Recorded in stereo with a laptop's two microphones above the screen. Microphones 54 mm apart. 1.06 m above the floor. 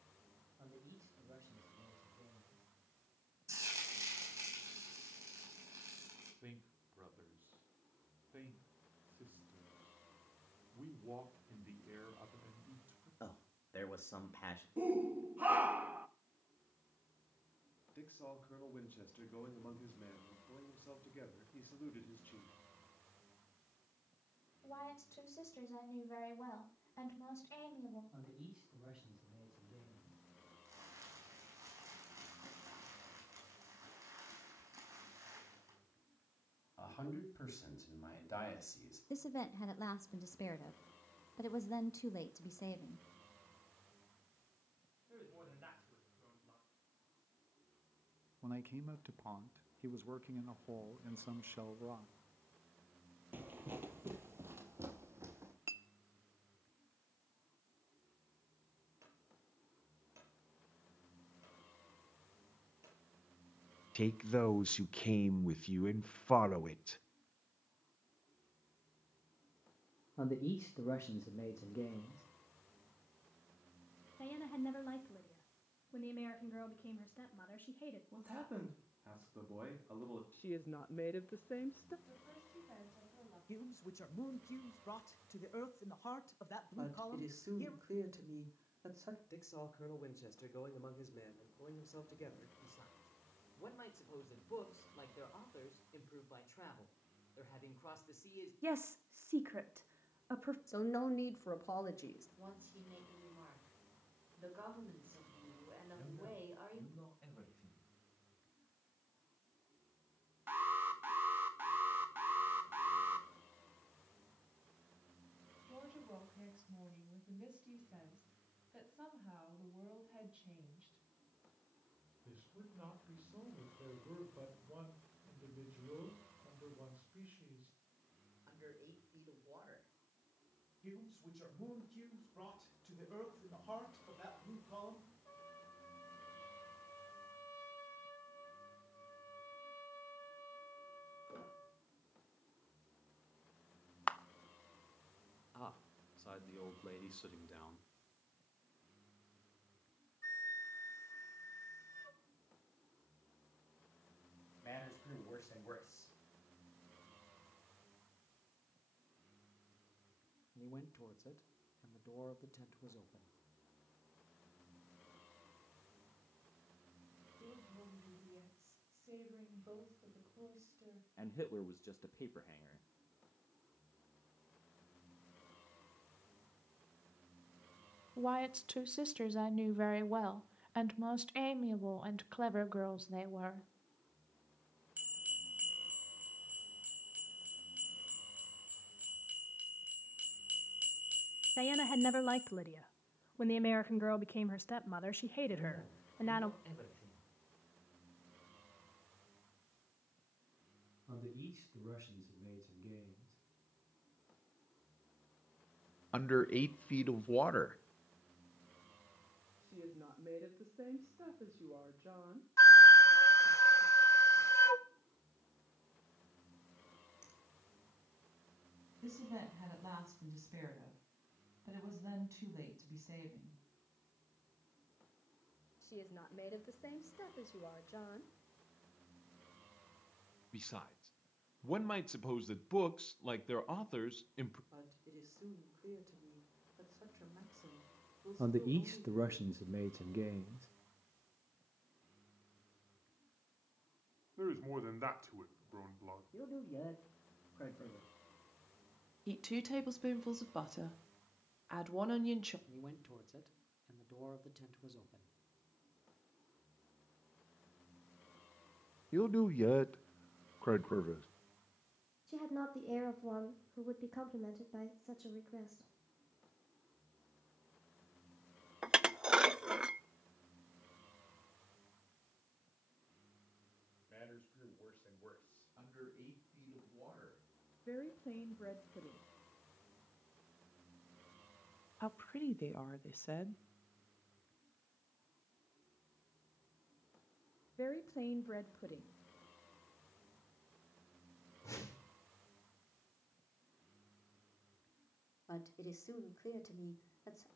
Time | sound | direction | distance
0.6 | a man speaking | 75° right (ahead or behind) | 6.5 m
3.5 | frying | 70° right (ahead or behind) | 7.5 m
6.4 | a man speaking | 35° right (ahead or behind) | 3.5 m
13.2 | a man speaking | 55° left (ahead or behind) | 2 m
14.8 | a shout | 35° right (ahead or behind) | 1.5 m
17.9 | a man speaking | 35° left (ahead or behind) | 2.5 m
24.6 | a woman speaking | 65° left (ahead or behind) | 4.5 m
28.1 | a man speaking | 15° right (ahead or behind) | 7.5 m
30.6 | crumpling | 85° right | 6.5 m
36.8 | a man speaking | 90° left | 5 m
39.1 | a woman speaking | 80° left | 1.1 m
45.1 | a man speaking | 35° right (ahead or behind) | 7.5 m
48.4 | a man speaking | 45° right (ahead or behind) | 1.0 m
53.3 | footsteps | 40° right (ahead or behind) | 1.3 m
55.7 | a clink | 60° right (ahead or behind) | 0.9 m
59.0 | a clunk | 80° right | 8.5 m
64.0 | a man speaking | 20° left (ahead or behind) | 0.6 m
70.2 | a man speaking | 65° left (ahead or behind) | 1.4 m
74.2 | a woman speaking | 40° left (ahead or behind) | 2 m
78.1 | a man speaking | 35° right (ahead or behind) | 2.5 m
80.3 | a woman speaking | 40° left (ahead or behind) | 0.5 m
82.1 | a woman speaking | 15° right (ahead or behind) | 6.5 m
83.5 | a man speaking | 65° left (ahead or behind) | 1.2 m
86.8 | a woman speaking | 80° right | 2.5 m
89.3 | a man speaking | 80° left | 2.5 m
92.6 | a man speaking | 65° left (ahead or behind) | 3.5 m
98.6 | a woman speaking | 50° right (ahead or behind) | 1.9 m
100.7 | a woman speaking | 75° left (ahead or behind) | 1.6 m
102.4 | a woman speaking | 40° right (ahead or behind) | 5 m
106.0 | a man speaking | 15° left (ahead or behind) | 6 m
110.5 | an alarm | 40° right (ahead or behind) | 1.7 m
115.7 | a woman speaking | 20° right (ahead or behind) | 5.5 m
122.2 | a man speaking | 30° right (ahead or behind) | 4 m
128.5 | a man speaking | 75° right (ahead or behind) | 4 m
130.8 | a man speaking | 5° right (ahead or behind) | 6 m
135.2 | a trumpet | 55° left (ahead or behind) | 5.5 m
141.3 | a squeak | 30° right (ahead or behind) | 4.5 m
144.1 | a camera shutter | 25° left (ahead or behind) | 0.8 m
145.5 | a man speaking | 20° left (ahead or behind) | 1.3 m
150.2 | a flute | 65° left (ahead or behind) | 1.6 m
154.6 | a man speaking | 70° left (ahead or behind) | 6 m
160.6 | a man speaking | 70° left (ahead or behind) | 1.5 m
167.4 | a woman speaking | 70° right (ahead or behind) | 5.5 m
171.2 | a man speaking | 70° left (ahead or behind) | 0.9 m
178.2 | a woman speaking | 20° right (ahead or behind) | 1.0 m
185.0 | a bell | 30° right (ahead or behind) | 4.5 m
191.6 | a woman speaking | 45° left (ahead or behind) | 0.6 m
195.5 | a man speaking | 35° left (ahead or behind) | 4 m
201.1 | a man speaking | 90° right | 8.5 m
206.1 | a man speaking | 30° left (ahead or behind) | 0.7 m
209.6 | a woman speaking | 75° right (ahead or behind) | 2 m
212.6 | a flute | 65° left (ahead or behind) | 0.7 m
217.2 | a finger snap | 60° left (ahead or behind) | 3 m
219.0 | a woman speaking | 70° right (ahead or behind) | 8 m
225.8 | a woman speaking | 70° left (ahead or behind) | 1.4 m
230.5 | a man speaking | 15° left (ahead or behind) | 0.8 m
234.7 | a woman speaking | 85° right | 3.5 m
238.4 | a man speaking | 60° right (ahead or behind) | 0.7 m
244.4 | a man speaking | 75° right (ahead or behind) | 1.7 m
246.3 | a man speaking | 50° left (ahead or behind) | 2.5 m
249.3 | a woman speaking | 5° right (ahead or behind) | 1.6 m
252.7 | a man speaking | centre (ahead or behind) | 2 m
259.1 | a man speaking | 30° left (ahead or behind) | 0.8 m
262.3 | a woman speaking | 5° right (ahead or behind) | 1.6 m
268.8 | dishes clattering | 15° right (ahead or behind) | 0.5 m
274.1 | a man speaking | 25° left (ahead or behind) | 5 m
275.8 | a man speaking | 55° right (ahead or behind) | 7 m
277.9 | a woman speaking | 40° left (ahead or behind) | 1.3 m
282.0 | a woman speaking | 40° left (ahead or behind) | 0.9 m
287.8 | a woman speaking | 75° left (ahead or behind) | 1.3 m
291.6 | a whoosh | 85° left | 4 m
295.5 | a woman speaking | 85° left | 2.5 m